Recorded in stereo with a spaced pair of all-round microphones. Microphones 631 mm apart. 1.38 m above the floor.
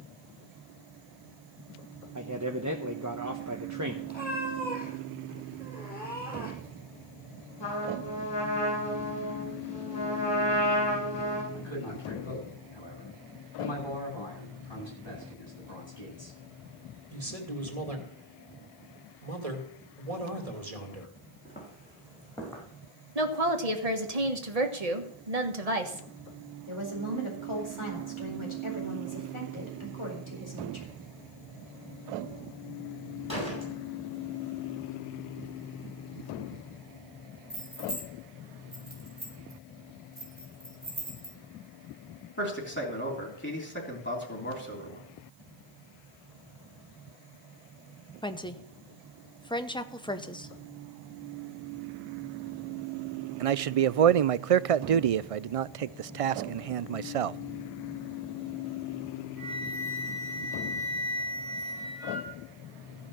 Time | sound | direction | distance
2.1 | a man speaking | 30° right (ahead or behind) | 1.1 m
4.1 | a cat meowing | 15° left (ahead or behind) | 5 m
7.6 | a trumpet | 40° left (ahead or behind) | 7 m
11.5 | a man speaking | 45° left (ahead or behind) | 9.5 m
17.1 | a man speaking | 65° right (ahead or behind) | 2.5 m
21.4 | footsteps | 20° left (ahead or behind) | 4.5 m
23.1 | a woman speaking | 70° right (ahead or behind) | 1.6 m
26.7 | a woman speaking | 50° left (ahead or behind) | 4 m
33.3 | a door slam | 25° left (ahead or behind) | 9 m
37.5 | keys jangling | 15° left (ahead or behind) | 4.5 m
42.4 | a man speaking | 15° left (ahead or behind) | 3.5 m
48.2 | a woman speaking | 10° left (ahead or behind) | 0.9 m
53.4 | a man speaking | 65° right (ahead or behind) | 0.5 m
59.4 | a flute | 30° left (ahead or behind) | 6.5 m